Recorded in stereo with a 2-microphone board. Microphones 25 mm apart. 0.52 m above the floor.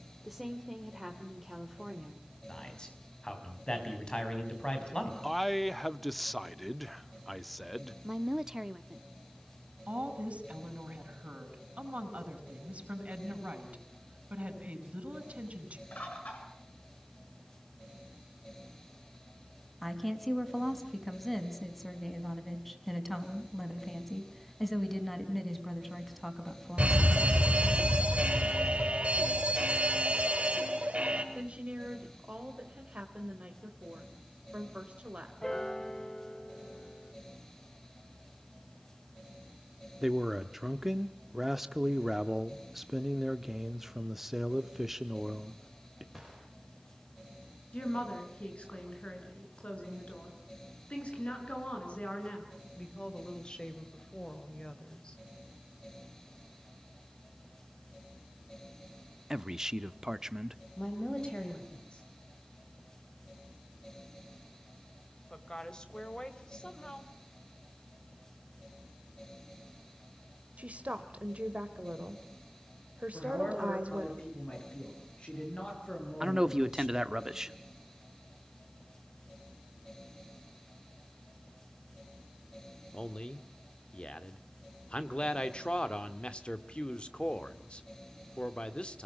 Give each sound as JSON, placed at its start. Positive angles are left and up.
{"t": 0.2, "sound": "a woman speaking", "side_deg": -5, "distance_m": 1.9}
{"t": 2.5, "sound": "a man speaking", "side_deg": 30, "distance_m": 4.5}
{"t": 5.2, "sound": "a man speaking", "side_deg": 0, "distance_m": 0.7}
{"t": 8.0, "sound": "a woman speaking", "side_deg": -25, "distance_m": 0.9}
{"t": 9.9, "sound": "a woman speaking", "side_deg": -60, "distance_m": 5.5}
{"t": 15.9, "sound": "a bird", "side_deg": 85, "distance_m": 5.0}
{"t": 19.8, "sound": "a woman speaking", "side_deg": 5, "distance_m": 3.5}
{"t": 26.8, "sound": "a fire alarm", "side_deg": -55, "distance_m": 4.0}
{"t": 31.3, "sound": "a woman speaking", "side_deg": -65, "distance_m": 2.5}
{"t": 35.4, "sound": "a piano", "side_deg": 20, "distance_m": 1.1}
{"t": 40.0, "sound": "a man speaking", "side_deg": -15, "distance_m": 0.9}
{"t": 46.1, "sound": "a gunshot", "side_deg": 5, "distance_m": 8.0}
{"t": 47.7, "sound": "a woman speaking", "side_deg": 55, "distance_m": 6.0}
{"t": 52.7, "sound": "a woman speaking", "side_deg": 40, "distance_m": 3.0}
{"t": 59.3, "sound": "a man speaking", "side_deg": -25, "distance_m": 0.8}
{"t": 60.8, "sound": "a woman speaking", "side_deg": 35, "distance_m": 3.0}
{"t": 65.3, "sound": "a woman speaking", "side_deg": 35, "distance_m": 2.5}
{"t": 70.6, "sound": "a woman speaking", "side_deg": -65, "distance_m": 1.7}
{"t": 73.1, "sound": "a man speaking", "side_deg": 45, "distance_m": 7.5}
{"t": 76.2, "sound": "a man speaking", "side_deg": -20, "distance_m": 1.0}
{"t": 82.9, "sound": "a man speaking", "side_deg": 45, "distance_m": 1.4}